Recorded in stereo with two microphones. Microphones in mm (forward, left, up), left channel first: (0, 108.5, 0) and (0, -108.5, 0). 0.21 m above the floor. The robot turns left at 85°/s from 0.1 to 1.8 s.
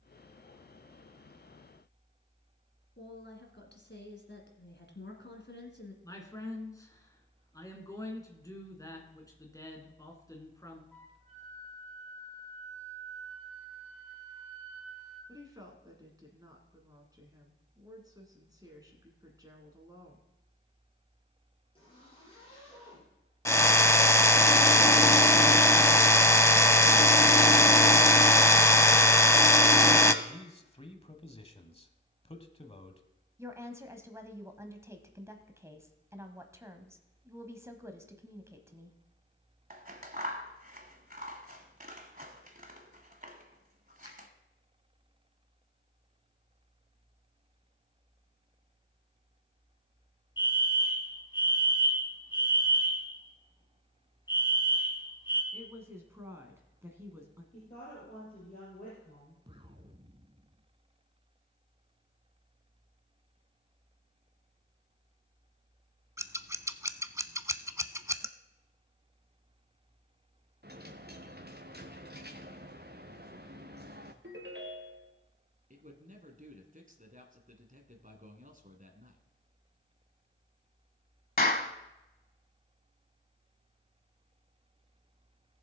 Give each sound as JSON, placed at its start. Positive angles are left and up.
{"t": 3.0, "sound": "a woman speaking", "side_deg": 55, "distance_m": 2.0}
{"t": 6.0, "sound": "a man speaking", "side_deg": 15, "distance_m": 2.5}
{"t": 10.9, "sound": "a flute", "side_deg": 10, "distance_m": 6.0}
{"t": 15.3, "sound": "a woman speaking", "side_deg": -15, "distance_m": 1.9}
{"t": 21.8, "sound": "a zipper", "side_deg": 25, "distance_m": 5.5}
{"t": 23.4, "sound": "a drill", "side_deg": 15, "distance_m": 0.5}
{"t": 30.2, "sound": "a man speaking", "side_deg": 25, "distance_m": 1.1}
{"t": 33.4, "sound": "a woman speaking", "side_deg": -15, "distance_m": 1.1}
{"t": 39.7, "sound": "scissors", "side_deg": -40, "distance_m": 1.2}
{"t": 44.0, "sound": "a finger snap", "side_deg": -15, "distance_m": 2.0}
{"t": 50.4, "sound": "a fire alarm", "side_deg": 20, "distance_m": 2.5}
{"t": 55.5, "sound": "a woman speaking", "side_deg": -10, "distance_m": 1.6}
{"t": 57.5, "sound": "a woman speaking", "side_deg": 40, "distance_m": 4.5}
{"t": 59.5, "sound": "an explosion", "side_deg": -25, "distance_m": 0.9}
{"t": 66.2, "sound": "scissors", "side_deg": -15, "distance_m": 0.5}
{"t": 70.6, "sound": "a dropped coin", "side_deg": -50, "distance_m": 1.4}
{"t": 74.2, "sound": "a ringtone", "side_deg": -65, "distance_m": 2.5}
{"t": 75.7, "sound": "a man speaking", "side_deg": -40, "distance_m": 1.7}
{"t": 81.4, "sound": "a clap", "side_deg": 45, "distance_m": 1.0}